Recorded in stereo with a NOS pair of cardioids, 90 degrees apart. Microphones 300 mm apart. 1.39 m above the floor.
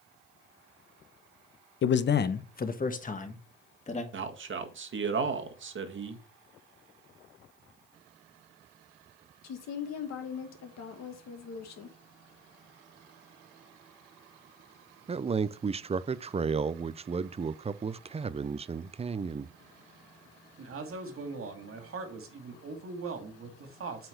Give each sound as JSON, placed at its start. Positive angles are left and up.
{"t": 1.8, "sound": "a man speaking", "azimuth_deg": 45, "distance_m": 0.6}
{"t": 4.1, "sound": "a man speaking", "azimuth_deg": -45, "distance_m": 1.6}
{"t": 9.4, "sound": "a woman speaking", "azimuth_deg": 70, "distance_m": 2.0}
{"t": 15.1, "sound": "a man speaking", "azimuth_deg": -20, "distance_m": 0.5}
{"t": 20.6, "sound": "a man speaking", "azimuth_deg": -50, "distance_m": 2.5}